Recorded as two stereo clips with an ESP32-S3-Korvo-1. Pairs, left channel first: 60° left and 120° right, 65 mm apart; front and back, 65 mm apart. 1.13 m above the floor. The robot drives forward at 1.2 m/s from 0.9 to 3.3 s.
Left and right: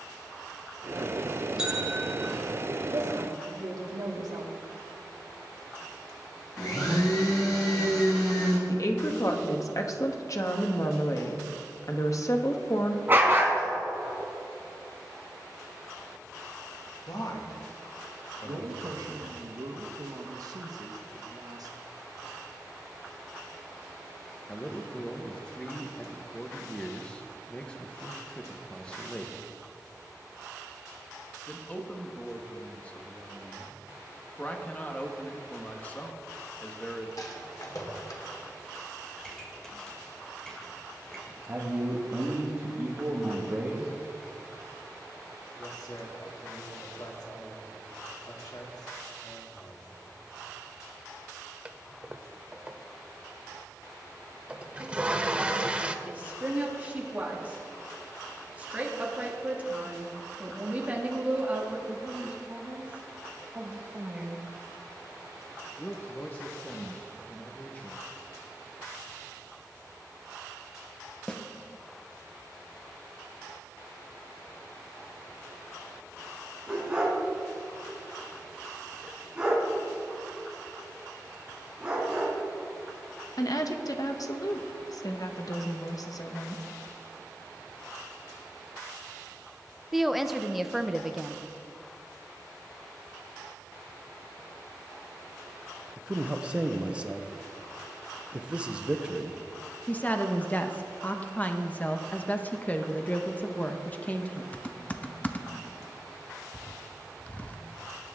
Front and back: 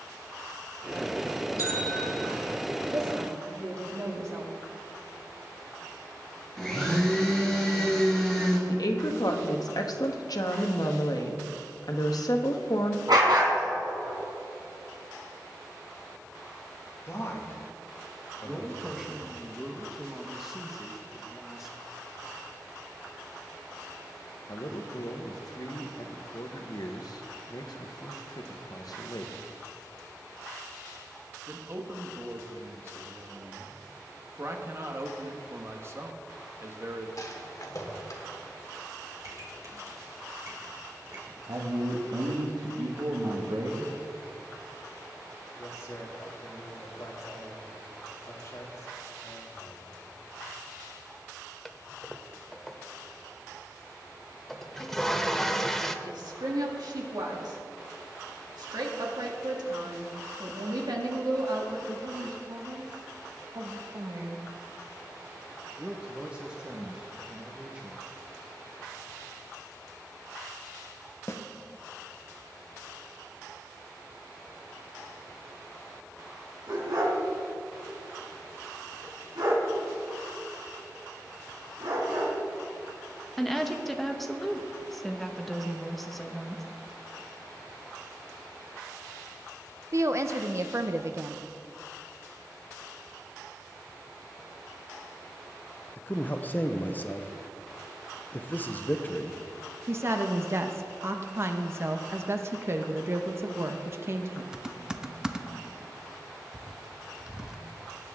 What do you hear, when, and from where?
1.6 s a bell: 40° right, 2.5 m; by 2.3 s 55° right, 2 m
2.9 s a woman speaking: 130° right, 2.5 m; by 4.5 s 135° right, 3 m
6.6 s a blender: 80° left, 3.5 m
8.7 s a woman speaking: 25° left, 1.2 m
13.1 s a dog barking: straight behind, 3.5 m
17.1 s a man speaking: 50° left, 2.0 m
18.4 s a man speaking: 95° right, 1.3 m
24.5 s a man speaking: 15° right, 1.0 m
31.5 s a man speaking: 130° left, 1.3 m
37.2 s a rattle: 35° left, 2 m
39.2 s a pop: 140° left, 3 m
41.5 s a man speaking: straight behind, 1.7 m
45.6 s a man speaking: 40° left, 2.5 m
51.6 s a toilet flushing: 80° right, 0.8 m
56.0 s a woman speaking: 175° left, 2.5 m
61.9 s a woman speaking: 170° left, 1.6 m
65.8 s a man speaking: 115° left, 1.0 m
71.3 s a snare drum: 10° right, 0.9 m
76.7 s a dog barking: 165° left, 4 m
83.4 s a woman speaking: 85° left, 1.2 m
89.9 s a woman speaking: 155° left, 0.7 m
96.0 s a man speaking: 55° right, 0.8 m
99.9 s a woman speaking: 130° left, 0.8 m
104.5 s typing on a keyboard: 110° left, 0.7 m